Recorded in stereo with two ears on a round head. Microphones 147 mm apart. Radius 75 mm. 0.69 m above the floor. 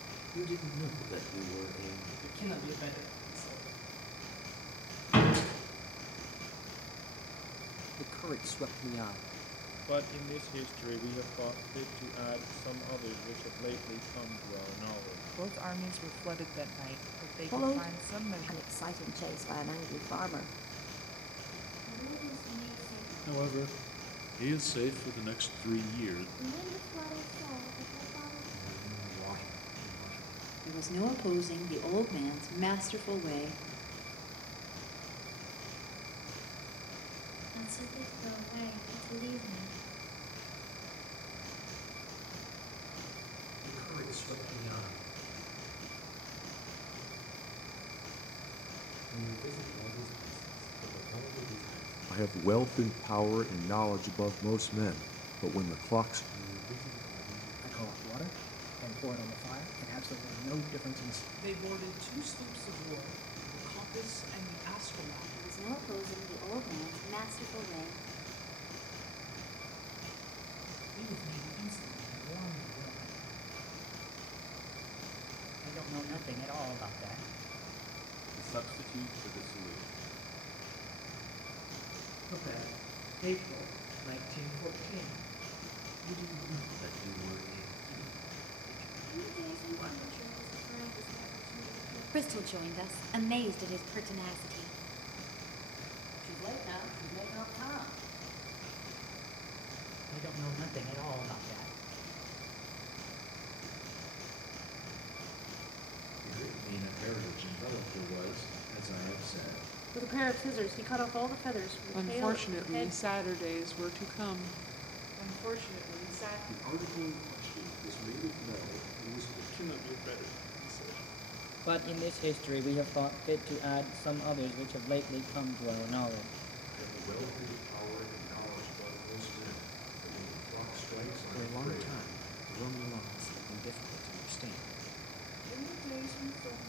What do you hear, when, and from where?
0.3 s a man speaking: 25° left (ahead or behind), 2 m
2.2 s a man speaking: 35° left (ahead or behind), 4.5 m
5.1 s a door slam: 10° left (ahead or behind), 4 m
8.0 s a man speaking: 25° left (ahead or behind), 0.5 m
9.9 s a man speaking: 45° left (ahead or behind), 0.6 m
15.4 s a woman speaking: 10° right (ahead or behind), 0.7 m
17.5 s a woman speaking: 20° left (ahead or behind), 0.8 m
21.9 s a woman speaking: 75° left (ahead or behind), 5 m
23.3 s a man speaking: 50° left (ahead or behind), 0.8 m
26.4 s a woman speaking: 5° right (ahead or behind), 1.9 m
28.5 s a man speaking: 60° right (ahead or behind), 4.5 m
30.6 s a woman speaking: 45° left (ahead or behind), 1.2 m
37.5 s a woman speaking: 80° left, 3 m
43.6 s a man speaking: 65° left (ahead or behind), 9 m
49.1 s a man speaking: 65° left (ahead or behind), 3.5 m
52.1 s a man speaking: 20° left (ahead or behind), 0.5 m
56.3 s a man speaking: 55° right (ahead or behind), 5 m
57.6 s a man speaking: 20° left (ahead or behind), 0.8 m
61.4 s a woman speaking: 70° right (ahead or behind), 3 m
65.3 s a woman speaking: 15° left (ahead or behind), 1.7 m
71.0 s a man speaking: 25° left (ahead or behind), 3.5 m
75.6 s a man speaking: 15° right (ahead or behind), 1.7 m
78.4 s a man speaking: 15° left (ahead or behind), 1.5 m
82.3 s a woman speaking: 20° left (ahead or behind), 8 m
86.0 s a man speaking: 75° right (ahead or behind), 3 m
89.1 s a woman speaking: 45° left (ahead or behind), 8 m
92.1 s a woman speaking: 50° right (ahead or behind), 1.4 m
96.2 s a man speaking: 10° left (ahead or behind), 4.5 m
100.1 s a man speaking: 5° left (ahead or behind), 3 m
106.2 s a man speaking: 20° left (ahead or behind), 9.5 m
110.0 s a woman speaking: 5° left (ahead or behind), 1.1 m
111.9 s a woman speaking: centre (ahead or behind), 0.8 m
115.2 s a woman speaking: 10° right (ahead or behind), 2.5 m
116.5 s a man speaking: 30° right (ahead or behind), 7 m
119.4 s a man speaking: 50° left (ahead or behind), 1.2 m
121.7 s a man speaking: 40° left (ahead or behind), 0.6 m
126.7 s a man speaking: 60° left (ahead or behind), 8 m
131.3 s a man speaking: 30° left (ahead or behind), 1.1 m
135.5 s a woman speaking: 25° left (ahead or behind), 2.5 m